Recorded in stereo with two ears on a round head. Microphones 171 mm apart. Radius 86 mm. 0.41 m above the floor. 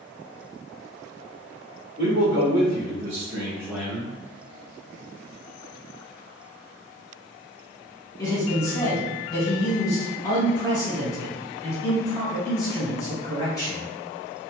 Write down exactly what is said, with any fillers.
We will go with you to this strange land. It has been said that he used unprecedented and improper instruments of correction.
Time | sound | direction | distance
2.0 | a man speaking | 60° right (ahead or behind) | 1.9 m
8.2 | a man speaking | 20° left (ahead or behind) | 1.4 m